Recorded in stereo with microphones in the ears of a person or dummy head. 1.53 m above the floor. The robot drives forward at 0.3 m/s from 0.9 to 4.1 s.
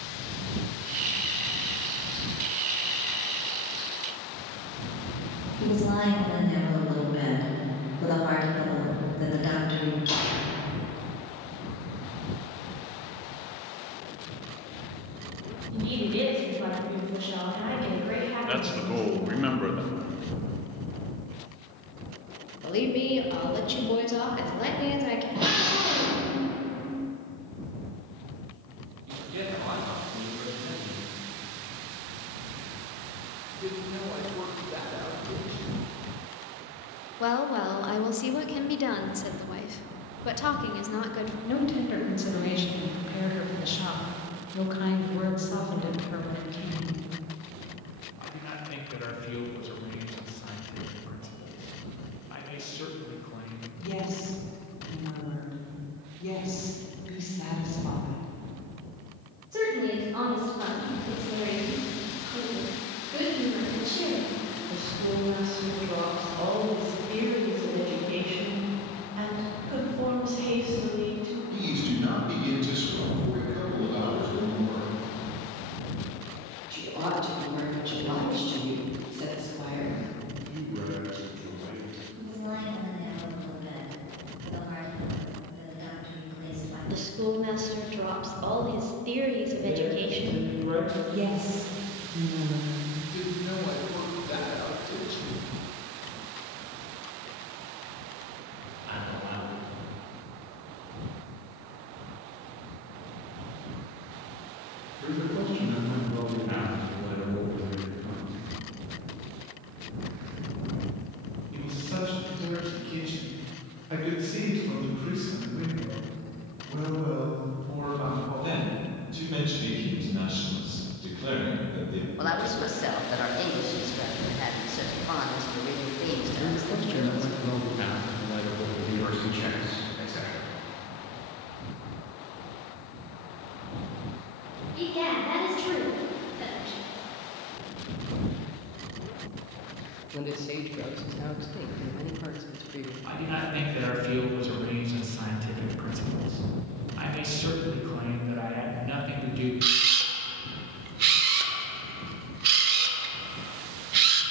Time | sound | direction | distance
5.6 | a woman speaking | 60° left (ahead or behind) | 1.4 m
10.1 | a gunshot | 40° left (ahead or behind) | 2 m
15.7 | a woman speaking | 55° right (ahead or behind) | 1.7 m
18.5 | a man speaking | centre (ahead or behind) | 0.6 m
22.6 | a woman speaking | 50° left (ahead or behind) | 1.1 m
25.4 | a scream | 25° right (ahead or behind) | 1.4 m
29.1 | a man speaking | 80° right | 1.5 m
33.6 | a woman speaking | 10° right (ahead or behind) | 1.0 m
37.2 | a woman speaking | 70° left (ahead or behind) | 0.5 m
41.5 | a woman speaking | 60° left (ahead or behind) | 1.1 m
48.2 | a man speaking | 60° left (ahead or behind) | 0.8 m
53.8 | a woman speaking | 70° left (ahead or behind) | 1.4 m
59.5 | a woman speaking | 20° right (ahead or behind) | 1.9 m
64.7 | a woman speaking | 40° right (ahead or behind) | 1.2 m
71.5 | a man speaking | 50° right (ahead or behind) | 2.5 m
76.7 | a woman speaking | 20° right (ahead or behind) | 2.5 m
80.3 | a man speaking | 40° right (ahead or behind) | 0.7 m
82.2 | a woman speaking | 45° right (ahead or behind) | 2.5 m
86.9 | a woman speaking | 40° right (ahead or behind) | 0.7 m
89.6 | a woman speaking | 35° right (ahead or behind) | 1.9 m
91.1 | a woman speaking | 40° right (ahead or behind) | 0.7 m
93.1 | a woman speaking | 45° left (ahead or behind) | 1.4 m
98.9 | a man speaking | 50° right (ahead or behind) | 1.2 m
105.0 | a man speaking | 55° right (ahead or behind) | 2.5 m
111.5 | a man speaking | 35° right (ahead or behind) | 1.8 m
118.4 | a man speaking | 30° right (ahead or behind) | 1.8 m
122.2 | a woman speaking | 65° left (ahead or behind) | 0.7 m
126.4 | a man speaking | 30° left (ahead or behind) | 0.6 m
128.8 | a man speaking | 20° left (ahead or behind) | 1.2 m
134.7 | a woman speaking | 10° left (ahead or behind) | 1.4 m
140.1 | a man speaking | 20° left (ahead or behind) | 0.5 m
143.0 | a man speaking | 80° right | 1.1 m
149.6 | a camera shutter | 50° right (ahead or behind) | 0.5 m